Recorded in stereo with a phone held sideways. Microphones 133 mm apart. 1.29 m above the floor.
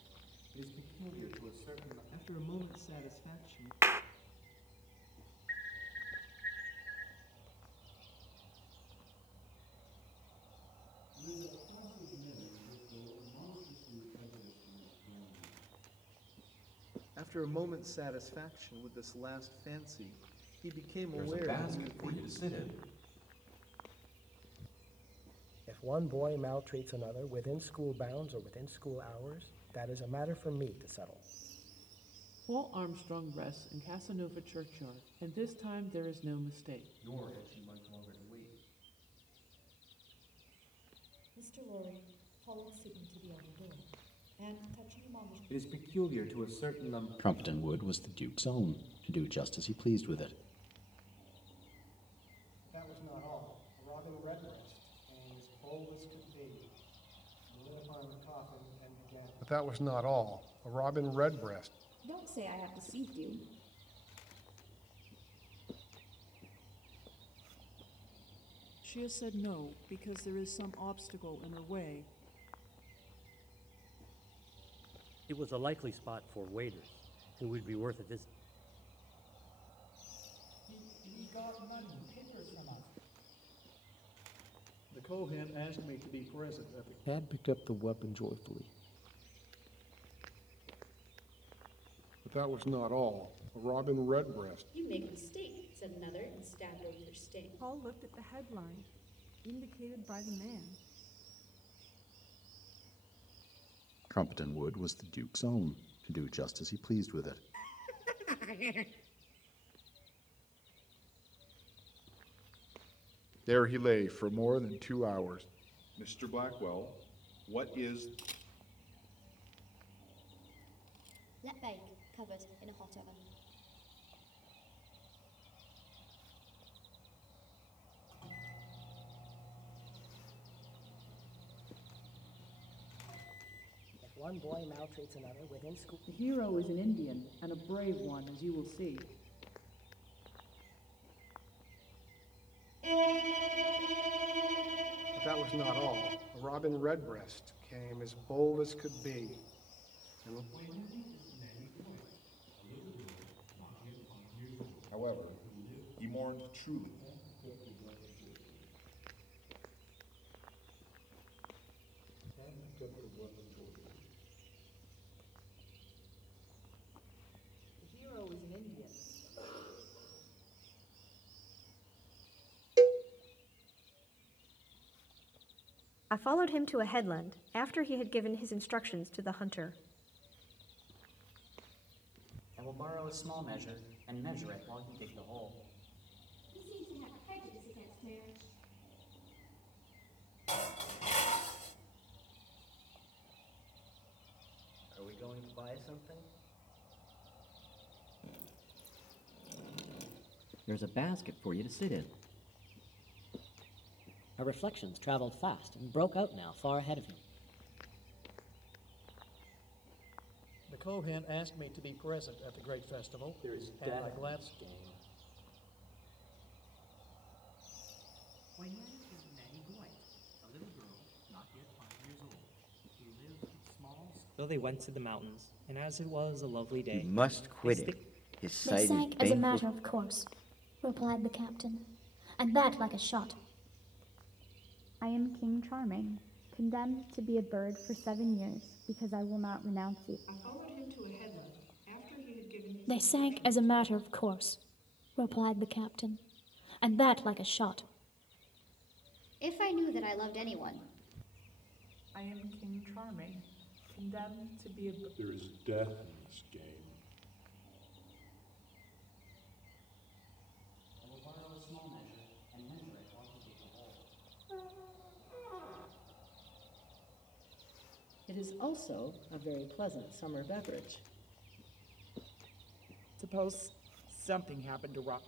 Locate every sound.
0.5 s a man speaking: 30° right (ahead or behind), 5.5 m; by 2.0 s 25° right (ahead or behind), 7.5 m
2.1 s a man speaking: 55° left (ahead or behind), 1.9 m
3.8 s a clap: 20° right (ahead or behind), 0.8 m
5.5 s an alarm: 10° left (ahead or behind), 9.5 m
11.2 s a man speaking: 85° left, 7.5 m
17.2 s a man speaking: 25° right (ahead or behind), 1.8 m
21.1 s a man speaking: 30° left (ahead or behind), 7 m
25.7 s a man speaking: 15° right (ahead or behind), 0.9 m
32.5 s a woman speaking: 70° right (ahead or behind), 1.1 m
37.0 s a man speaking: 30° left (ahead or behind), 6.5 m
41.4 s a woman speaking: 80° right, 4.5 m
45.5 s a man speaking: 45° left (ahead or behind), 2 m
47.2 s a man speaking: 45° left (ahead or behind), 1.1 m
52.6 s a man speaking: 55° left (ahead or behind), 7.5 m
59.4 s a man speaking: centre (ahead or behind), 0.9 m
62.0 s a woman speaking: 60° right (ahead or behind), 3 m
68.8 s a woman speaking: 80° left, 0.9 m
75.3 s a man speaking: 20° right (ahead or behind), 0.6 m
80.7 s a man speaking: 85° left, 9.5 m
84.9 s a man speaking: 45° left (ahead or behind), 2.5 m
87.1 s a man speaking: 45° left (ahead or behind), 0.6 m
92.2 s a man speaking: 55° right (ahead or behind), 1.1 m
94.7 s a woman speaking: 85° left, 5 m
97.6 s a woman speaking: 20° right (ahead or behind), 1.0 m
104.1 s a man speaking: 25° left (ahead or behind), 0.5 m
107.5 s laughter: 80° left, 0.8 m
113.5 s a man speaking: centre (ahead or behind), 0.6 m
116.0 s a man speaking: 65° left (ahead or behind), 1.9 m
118.2 s a camera shutter: 80° left, 1.5 m
121.4 s a woman speaking: 60° right (ahead or behind), 2.5 m
128.1 s a microwave: 40° left (ahead or behind), 9.5 m
134.0 s a man speaking: 15° left (ahead or behind), 1.8 m
136.1 s a woman speaking: 85° left, 1.5 m
142.8 s a violin: 80° right, 3 m
145.2 s a man speaking: 5° left (ahead or behind), 2 m
150.5 s a man speaking: 80° left, 7.5 m
154.9 s a man speaking: 80° left, 3 m
157.0 s a man speaking: 45° left (ahead or behind), 8 m
162.4 s a man speaking: 50° left (ahead or behind), 6.5 m
167.8 s a woman speaking: 45° left (ahead or behind), 4.5 m
169.2 s a cough: 45° left (ahead or behind), 5.5 m
172.8 s a cowbell: 30° right (ahead or behind), 0.6 m
176.1 s a woman speaking: 15° left (ahead or behind), 0.8 m
182.6 s a man speaking: 30° right (ahead or behind), 6 m
186.5 s a woman speaking: 55° left (ahead or behind), 9.5 m
190.5 s dishes clattering: 65° left (ahead or behind), 2 m
194.9 s a man speaking: 10° left (ahead or behind), 5 m
198.2 s dripping: 55° left (ahead or behind), 5 m
200.7 s a man speaking: 70° left (ahead or behind), 0.6 m
204.4 s a man speaking: 50° left (ahead or behind), 0.8 m
210.7 s a man speaking: 40° left (ahead or behind), 1.0 m
213.4 s a man speaking: 40° right (ahead or behind), 3.5 m
218.6 s a man speaking: 15° right (ahead or behind), 8 m
224.4 s a man speaking: 60° right (ahead or behind), 1.0 m
226.9 s a man speaking: 10° left (ahead or behind), 0.9 m
228.7 s a woman speaking: 35° right (ahead or behind), 1.5 m
235.0 s a woman speaking: 25° right (ahead or behind), 0.8 m
240.3 s a woman speaking: 85° left, 6 m
242.9 s a woman speaking: 45° left (ahead or behind), 0.8 m
249.4 s a woman speaking: 85° left, 2 m
252.1 s a woman speaking: 20° right (ahead or behind), 4 m
255.2 s a man speaking: 75° right (ahead or behind), 3 m
261.0 s a man speaking: 40° left (ahead or behind), 8.5 m
264.5 s a squeak: 15° left (ahead or behind), 3 m
268.3 s a woman speaking: 85° left, 1.8 m
273.2 s a woman speaking: 65° right (ahead or behind), 0.9 m